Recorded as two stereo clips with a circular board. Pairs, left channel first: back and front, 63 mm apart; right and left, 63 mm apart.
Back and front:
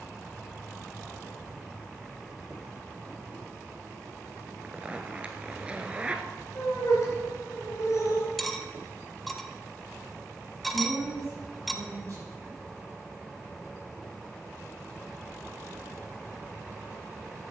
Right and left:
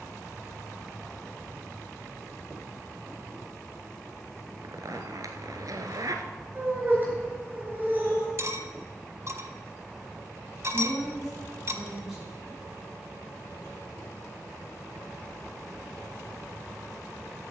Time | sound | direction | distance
4.6 | a zipper | 75° left | 1.0 m
6.5 | laughter | 150° left | 4 m
8.4 | cutlery clinking | 95° left | 0.7 m
10.7 | a woman speaking | 5° left | 2 m